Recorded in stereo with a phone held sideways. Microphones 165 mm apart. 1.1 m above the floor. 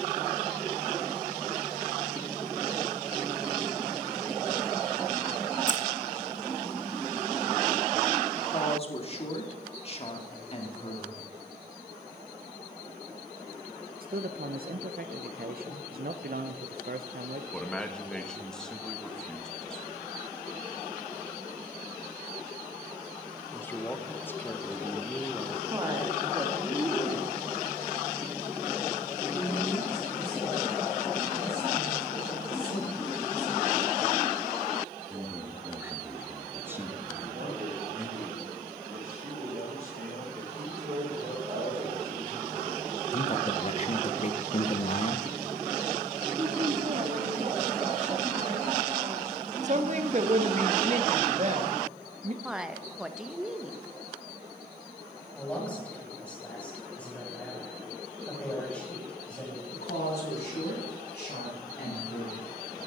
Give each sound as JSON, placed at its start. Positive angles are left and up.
{"t": 5.7, "sound": "keys jangling", "side_deg": -50, "distance_m": 0.9}
{"t": 8.3, "sound": "a woman speaking", "side_deg": 40, "distance_m": 2.0}
{"t": 14.0, "sound": "a man speaking", "side_deg": -65, "distance_m": 0.7}
{"t": 17.5, "sound": "a man speaking", "side_deg": 5, "distance_m": 1.7}
{"t": 23.5, "sound": "a man speaking", "side_deg": 15, "distance_m": 1.2}
{"t": 25.7, "sound": "a woman speaking", "side_deg": -25, "distance_m": 1.9}
{"t": 29.3, "sound": "a man speaking", "side_deg": 85, "distance_m": 4.0}
{"t": 35.1, "sound": "a man speaking", "side_deg": -15, "distance_m": 1.8}
{"t": 37.1, "sound": "a man speaking", "side_deg": -65, "distance_m": 7.0}
{"t": 43.1, "sound": "a man speaking", "side_deg": 45, "distance_m": 1.0}
{"t": 46.4, "sound": "a woman speaking", "side_deg": -45, "distance_m": 2.5}
{"t": 49.6, "sound": "a woman speaking", "side_deg": -45, "distance_m": 1.3}
{"t": 52.4, "sound": "a woman speaking", "side_deg": -5, "distance_m": 1.0}
{"t": 55.4, "sound": "a man speaking", "side_deg": 10, "distance_m": 7.5}
{"t": 59.7, "sound": "a woman speaking", "side_deg": 85, "distance_m": 7.0}